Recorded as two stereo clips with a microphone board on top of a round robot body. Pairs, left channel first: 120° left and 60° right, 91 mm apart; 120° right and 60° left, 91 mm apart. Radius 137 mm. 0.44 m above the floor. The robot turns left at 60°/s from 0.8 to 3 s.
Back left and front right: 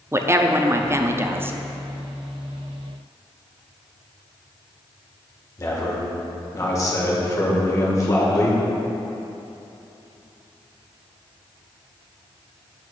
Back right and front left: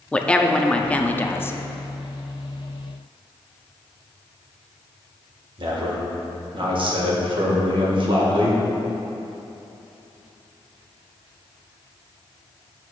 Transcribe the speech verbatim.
what everyone in my family does. Never. I said firmly and flatly.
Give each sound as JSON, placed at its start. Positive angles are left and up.
{"t": 0.1, "sound": "a woman speaking", "azimuth_deg": -55, "distance_m": 0.8}
{"t": 5.6, "sound": "a man speaking", "azimuth_deg": 70, "distance_m": 1.9}